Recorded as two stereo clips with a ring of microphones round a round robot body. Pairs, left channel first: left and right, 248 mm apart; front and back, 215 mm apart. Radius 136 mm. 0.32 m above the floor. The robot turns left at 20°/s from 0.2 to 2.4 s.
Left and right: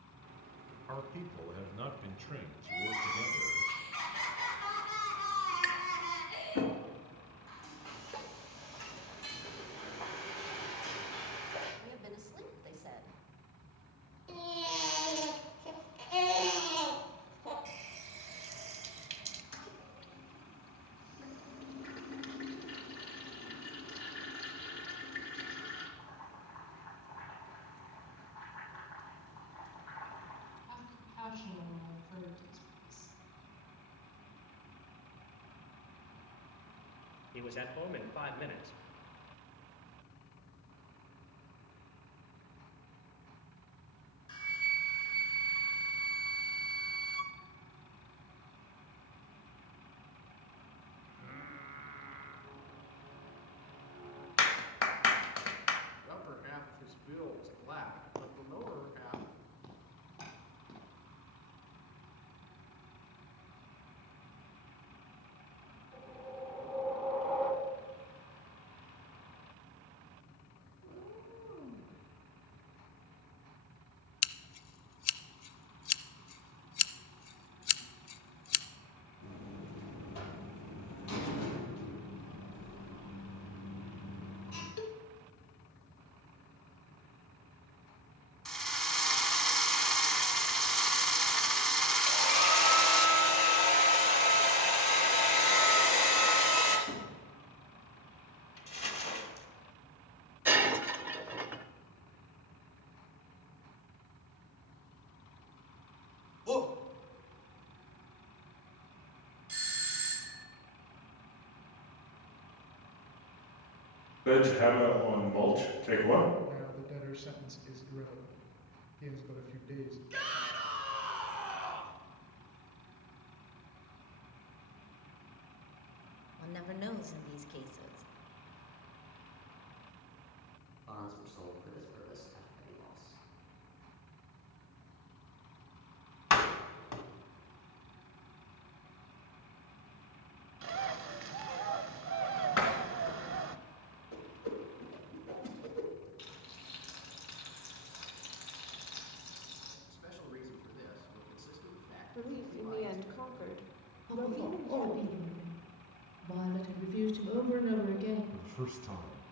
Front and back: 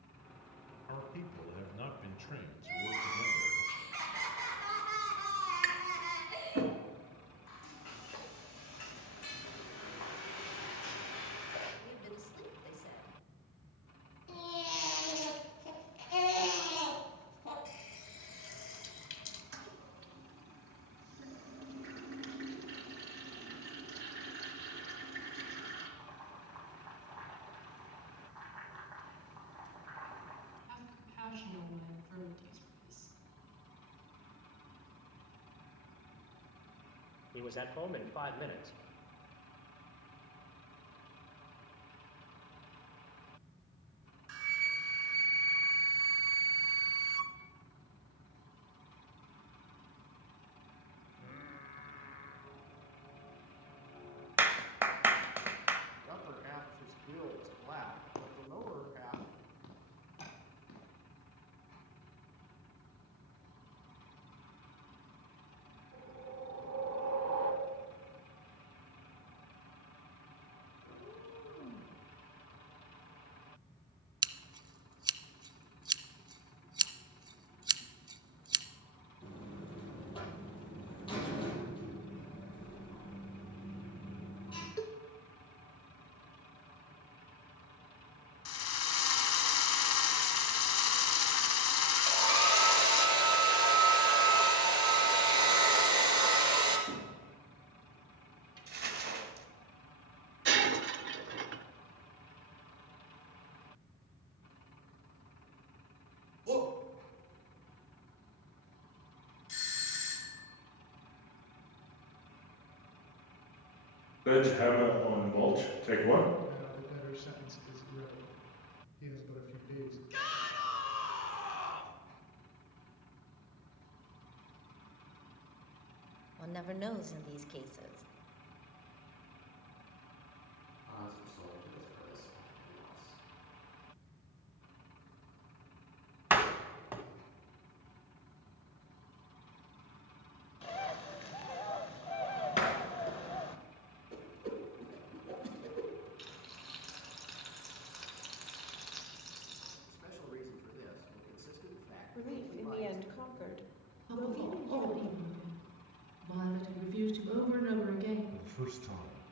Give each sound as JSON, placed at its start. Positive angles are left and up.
{"t": 0.9, "sound": "a man speaking", "azimuth_deg": -10, "distance_m": 1.5}
{"t": 2.6, "sound": "crying", "azimuth_deg": 105, "distance_m": 5.0}
{"t": 5.6, "sound": "tapping", "azimuth_deg": 140, "distance_m": 3.5}
{"t": 7.5, "sound": "frying", "azimuth_deg": 10, "distance_m": 4.5}
{"t": 11.8, "sound": "a woman speaking", "azimuth_deg": -15, "distance_m": 1.9}
{"t": 14.3, "sound": "a baby crying", "azimuth_deg": 5, "distance_m": 3.0}
{"t": 17.6, "sound": "a running tap", "azimuth_deg": -25, "distance_m": 1.6}
{"t": 19.5, "sound": "a toilet flushing", "azimuth_deg": 140, "distance_m": 3.5}
{"t": 26.0, "sound": "boiling", "azimuth_deg": 95, "distance_m": 6.0}
{"t": 30.7, "sound": "a woman speaking", "azimuth_deg": 165, "distance_m": 4.0}
{"t": 37.3, "sound": "a man speaking", "azimuth_deg": 65, "distance_m": 1.3}
{"t": 44.3, "sound": "a flute", "azimuth_deg": 160, "distance_m": 1.0}
{"t": 51.1, "sound": "singing", "azimuth_deg": -45, "distance_m": 1.1}
{"t": 54.4, "sound": "a clap", "azimuth_deg": 100, "distance_m": 1.4}
{"t": 56.0, "sound": "a man speaking", "azimuth_deg": 105, "distance_m": 3.0}
{"t": 58.1, "sound": "footsteps", "azimuth_deg": -15, "distance_m": 1.2}
{"t": 60.2, "sound": "tapping", "azimuth_deg": 65, "distance_m": 4.5}
{"t": 65.9, "sound": "a whoosh", "azimuth_deg": 180, "distance_m": 1.8}
{"t": 70.8, "sound": "a cat meowing", "azimuth_deg": 25, "distance_m": 2.5}
{"t": 74.2, "sound": "scissors", "azimuth_deg": 110, "distance_m": 0.5}
{"t": 79.2, "sound": "a buzzer", "azimuth_deg": 70, "distance_m": 4.5}
{"t": 84.8, "sound": "a cowbell", "azimuth_deg": 75, "distance_m": 1.3}
{"t": 88.5, "sound": "a drill", "azimuth_deg": 0, "distance_m": 1.2}
{"t": 92.1, "sound": "a hair dryer", "azimuth_deg": 110, "distance_m": 4.0}
{"t": 96.9, "sound": "a cupboard door", "azimuth_deg": 110, "distance_m": 3.5}
{"t": 98.7, "sound": "crumpling", "azimuth_deg": 150, "distance_m": 2.0}
{"t": 100.5, "sound": "breaking glass", "azimuth_deg": -170, "distance_m": 0.8}
{"t": 106.5, "sound": "a shout", "azimuth_deg": 180, "distance_m": 1.9}
{"t": 109.5, "sound": "a doorbell", "azimuth_deg": -10, "distance_m": 2.0}
{"t": 114.3, "sound": "hammering", "azimuth_deg": 40, "distance_m": 6.0}
{"t": 116.5, "sound": "a man speaking", "azimuth_deg": 0, "distance_m": 5.5}
{"t": 120.1, "sound": "a shout", "azimuth_deg": -5, "distance_m": 4.0}
{"t": 126.4, "sound": "a woman speaking", "azimuth_deg": 85, "distance_m": 1.3}
{"t": 130.9, "sound": "a man speaking", "azimuth_deg": 0, "distance_m": 3.5}
{"t": 136.3, "sound": "a door slam", "azimuth_deg": 100, "distance_m": 1.7}
{"t": 140.6, "sound": "a bird", "azimuth_deg": -60, "distance_m": 0.8}
{"t": 142.6, "sound": "a door slam", "azimuth_deg": 55, "distance_m": 4.0}
{"t": 144.1, "sound": "a whoosh", "azimuth_deg": 115, "distance_m": 4.5}
{"t": 146.2, "sound": "frying", "azimuth_deg": 90, "distance_m": 3.5}
{"t": 149.9, "sound": "a man speaking", "azimuth_deg": 80, "distance_m": 4.0}
{"t": 152.2, "sound": "a woman speaking", "azimuth_deg": 30, "distance_m": 1.6}
{"t": 154.1, "sound": "a woman speaking", "azimuth_deg": 145, "distance_m": 3.5}
{"t": 158.3, "sound": "a man speaking", "azimuth_deg": -170, "distance_m": 1.5}